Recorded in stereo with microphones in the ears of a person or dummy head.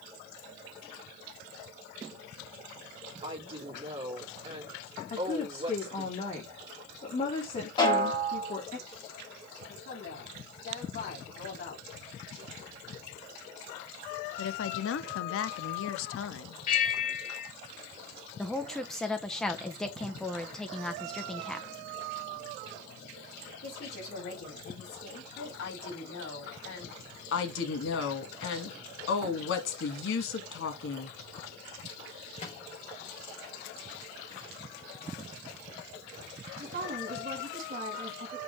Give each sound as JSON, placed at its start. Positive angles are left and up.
{"t": 3.2, "sound": "a woman speaking", "side_deg": -35, "distance_m": 3.5}
{"t": 5.1, "sound": "a woman speaking", "side_deg": 30, "distance_m": 2.5}
{"t": 7.8, "sound": "a snare drum", "side_deg": 20, "distance_m": 4.5}
{"t": 9.7, "sound": "a man speaking", "side_deg": 45, "distance_m": 3.0}
{"t": 14.4, "sound": "a woman speaking", "side_deg": 80, "distance_m": 0.8}
{"t": 16.7, "sound": "a bell", "side_deg": 50, "distance_m": 1.8}
{"t": 18.4, "sound": "a woman speaking", "side_deg": 0, "distance_m": 0.8}
{"t": 23.6, "sound": "a woman speaking", "side_deg": 50, "distance_m": 4.0}
{"t": 25.6, "sound": "a woman speaking", "side_deg": 85, "distance_m": 3.5}
{"t": 27.3, "sound": "a woman speaking", "side_deg": 80, "distance_m": 2.5}
{"t": 32.4, "sound": "a microwave", "side_deg": 35, "distance_m": 3.0}
{"t": 36.6, "sound": "a woman speaking", "side_deg": -50, "distance_m": 3.0}